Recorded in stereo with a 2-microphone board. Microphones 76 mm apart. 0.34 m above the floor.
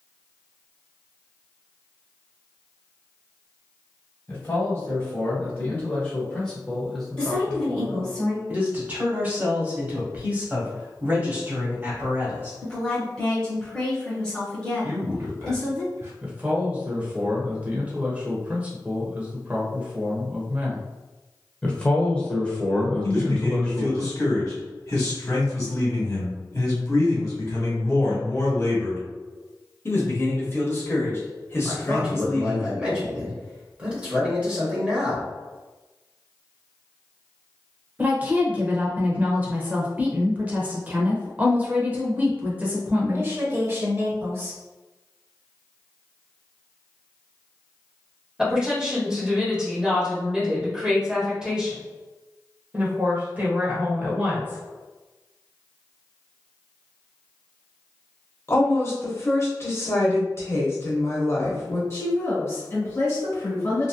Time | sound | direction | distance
4.3 | a man speaking | 35° left (ahead or behind) | 1.6 m
7.2 | a woman speaking | 10° left (ahead or behind) | 1.7 m
8.5 | a man speaking | 20° right (ahead or behind) | 1.5 m
12.6 | a woman speaking | 10° left (ahead or behind) | 1.8 m
14.8 | a man speaking | 40° right (ahead or behind) | 1.4 m
16.2 | a man speaking | 20° right (ahead or behind) | 0.9 m
21.6 | a man speaking | 15° left (ahead or behind) | 0.8 m
23.0 | a man speaking | 40° left (ahead or behind) | 1.4 m
29.9 | a man speaking | 35° left (ahead or behind) | 1.1 m
31.6 | a man speaking | 15° right (ahead or behind) | 1.1 m
38.0 | a woman speaking | 20° right (ahead or behind) | 0.8 m
43.1 | a woman speaking | 30° right (ahead or behind) | 1.0 m
48.4 | a woman speaking | 10° right (ahead or behind) | 1.4 m
52.7 | a woman speaking | 20° right (ahead or behind) | 1.0 m
58.5 | a woman speaking | 35° left (ahead or behind) | 1.0 m
61.9 | a woman speaking | 35° left (ahead or behind) | 1.7 m